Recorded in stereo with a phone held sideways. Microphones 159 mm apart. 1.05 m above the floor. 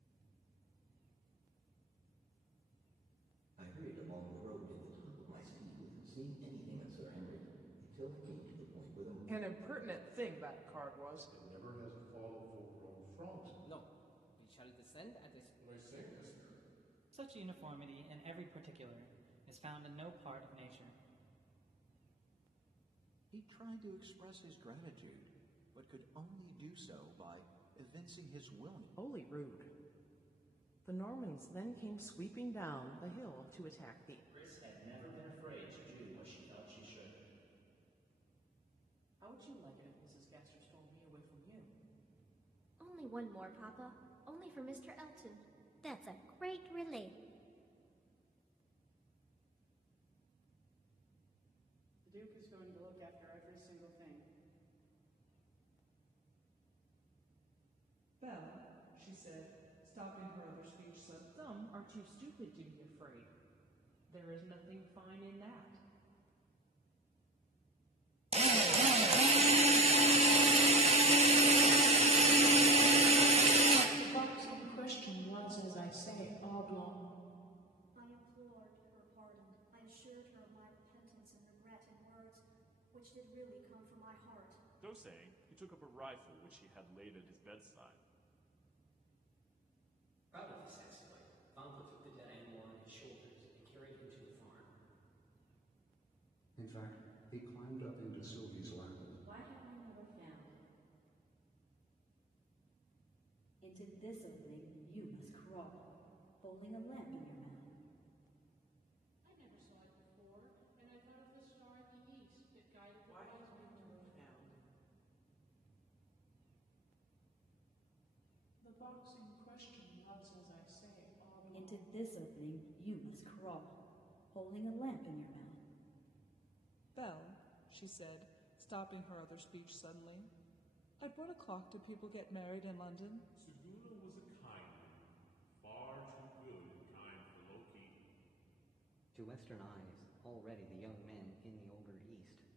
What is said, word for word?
I hurried along the road at the top of my speed without seeing anything that Sir Henry, until I came to the point where the... An impertinent thing that card was. It never has a follow full-grown frogs. No, we shall descend at this... Such uniformity in every particular is found in no part of nature. He tried to express his gratitude, but could only do so by evincing his willing. Wholly rude. The Normans then came sweeping down the hill to attack the... Chris had never been afraid to do what she felt she should. How would you like it if Missus Gaster stole me away from you? Only one more, Papa. Only for Mister Elton. That's a great relief. The Duke is going to look after every single thing. Belle, she said, stopping her other speech, said, some are too stupid to be afraid. There is nothing fine in that. The box in question was, as I say, oblong. I implored her pardon. I assured her of my repentance and regret in words which did really come from my heart. So saying, he took up a rifle which he had laid at his bedside. Proud of his sacrifice, Fauntleroy took the dead animal on his shoulders and carried him to the farm. In fact, he climbed up into Sylvie's lap. Why have I never found it? Into this opening you must crawl, holding a lamp in your mouth. I never saw it before, and I thought of the star in the east that guided the... Why have I never found it? The box in question was, as I say, oblong. Into this opening you must crawl, holding a lamp in your mouth. Belle, she said, stopping her other speech suddenly, at what o'clock do people get married in London? Seguna was a kind man, far too good and kind for Loki. To Western eyes, already the young men in the older East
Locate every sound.
3.6 s a man speaking: 70° right (ahead or behind), 4.5 m
9.3 s a woman speaking: 10° right (ahead or behind), 1.1 m
11.3 s a man speaking: 50° right (ahead or behind), 4.5 m
13.7 s a man speaking: 30° left (ahead or behind), 0.9 m
15.6 s a man speaking: 75° right (ahead or behind), 3.5 m
17.1 s a man speaking: 40° right (ahead or behind), 0.9 m
23.3 s a man speaking: 30° right (ahead or behind), 0.9 m
29.0 s a woman speaking: 15° left (ahead or behind), 0.6 m
34.3 s a man speaking: 40° right (ahead or behind), 6.5 m
39.2 s a woman speaking: 25° right (ahead or behind), 1.9 m
42.8 s a woman speaking: 10° right (ahead or behind), 1.2 m
45.8 s a woman speaking: 5° left (ahead or behind), 0.6 m
52.0 s a man speaking: 25° right (ahead or behind), 3 m
58.2 s a woman speaking: 55° right (ahead or behind), 1.7 m
61.4 s a woman speaking: 25° right (ahead or behind), 0.9 m
68.3 s a drill: 40° right (ahead or behind), 1.0 m
74.0 s a woman speaking: 75° left (ahead or behind), 2.5 m
78.0 s a woman speaking: 65° right (ahead or behind), 2.0 m
84.8 s a man speaking: 5° right (ahead or behind), 0.6 m
90.3 s a man speaking: 15° right (ahead or behind), 6 m
96.6 s a man speaking: 25° left (ahead or behind), 2.5 m
99.3 s a woman speaking: 75° right (ahead or behind), 1.9 m
103.6 s a woman speaking: 40° left (ahead or behind), 2.5 m
109.2 s a woman speaking: 65° right (ahead or behind), 4.5 m
113.1 s a woman speaking: centre (ahead or behind), 4 m
118.6 s a woman speaking: 75° left (ahead or behind), 2.5 m
121.5 s a woman speaking: 40° left (ahead or behind), 1.1 m
127.0 s a woman speaking: 35° left (ahead or behind), 0.6 m
133.4 s a man speaking: 75° left (ahead or behind), 3 m
139.2 s a man speaking: 5° left (ahead or behind), 0.9 m